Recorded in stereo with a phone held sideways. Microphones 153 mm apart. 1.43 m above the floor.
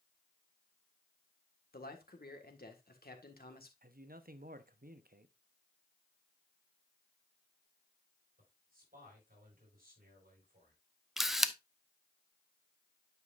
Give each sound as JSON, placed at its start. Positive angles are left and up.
{"t": 1.7, "sound": "a man speaking", "side_deg": 80, "distance_m": 1.5}
{"t": 3.8, "sound": "a man speaking", "side_deg": -75, "distance_m": 0.8}
{"t": 8.4, "sound": "a man speaking", "side_deg": -75, "distance_m": 6.0}
{"t": 11.2, "sound": "a camera shutter", "side_deg": 0, "distance_m": 0.6}